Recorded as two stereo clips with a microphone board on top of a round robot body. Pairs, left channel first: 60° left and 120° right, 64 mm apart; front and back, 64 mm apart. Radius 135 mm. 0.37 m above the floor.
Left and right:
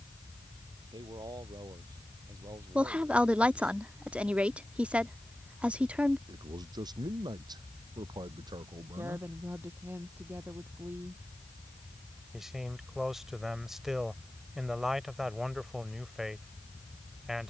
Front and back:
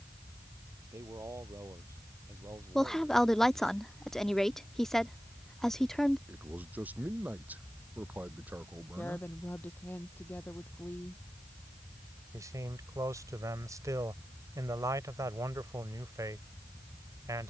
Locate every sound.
0.8 s a man speaking: 135° right
2.8 s a woman speaking: 75° right
6.3 s a man speaking: 115° right
9.0 s a woman speaking: 60° right
12.3 s a man speaking: 155° left